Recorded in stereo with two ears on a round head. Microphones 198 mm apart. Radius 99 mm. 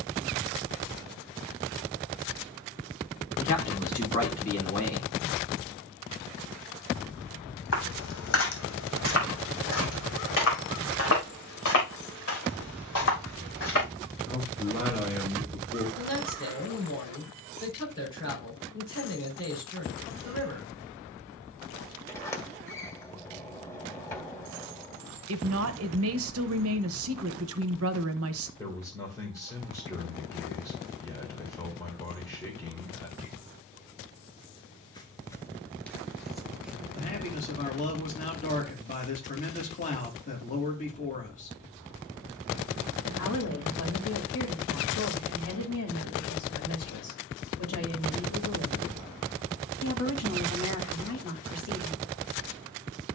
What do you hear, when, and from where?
3.4 s a man speaking: 35° left (ahead or behind), 3.5 m
7.7 s footsteps: 70° left (ahead or behind), 3 m; by 13.8 s 50° left (ahead or behind), 7.5 m
14.3 s a man speaking: 35° left (ahead or behind), 3.5 m
15.9 s a man speaking: 20° left (ahead or behind), 4.5 m
22.1 s a sliding door: 15° left (ahead or behind), 1.4 m
25.3 s a woman speaking: 70° right (ahead or behind), 1.1 m
28.6 s a man speaking: 15° left (ahead or behind), 3.5 m
33.2 s footsteps: 30° left (ahead or behind), 1.7 m; by 36.8 s 5° right (ahead or behind), 1.5 m
36.9 s a man speaking: 35° left (ahead or behind), 2 m
43.0 s a woman speaking: 80° left, 2.5 m
49.8 s a woman speaking: 80° left, 2.5 m